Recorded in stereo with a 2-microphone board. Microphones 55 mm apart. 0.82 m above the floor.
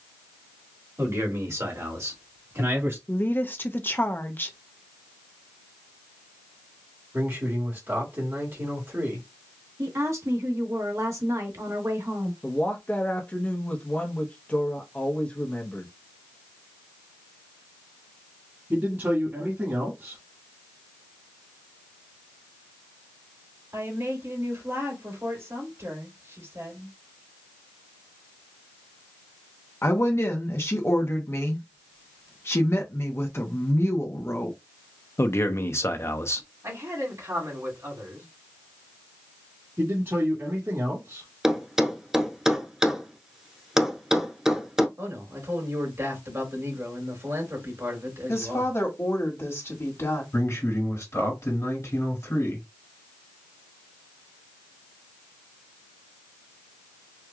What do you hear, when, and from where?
1.0 s a man speaking: 70° right (ahead or behind), 2.5 m; by 3.0 s 50° right (ahead or behind), 1.3 m
3.1 s a woman speaking: 40° left (ahead or behind), 0.6 m
7.1 s a man speaking: 55° right (ahead or behind), 1.8 m
9.8 s a woman speaking: 65° right (ahead or behind), 1.2 m
12.4 s a man speaking: 25° left (ahead or behind), 0.8 m
18.7 s a man speaking: 40° right (ahead or behind), 1.6 m
23.7 s a woman speaking: 60° right (ahead or behind), 2.5 m
29.8 s a woman speaking: 55° left (ahead or behind), 0.8 m
35.2 s a man speaking: 55° left (ahead or behind), 0.7 m
36.6 s a man speaking: 70° right (ahead or behind), 2.5 m
39.8 s a man speaking: 55° right (ahead or behind), 1.6 m
41.4 s a thud: 10° right (ahead or behind), 1.0 m
45.0 s a man speaking: 65° right (ahead or behind), 2 m
48.3 s a woman speaking: 60° left (ahead or behind), 1.5 m
50.3 s a man speaking: 60° left (ahead or behind), 1.8 m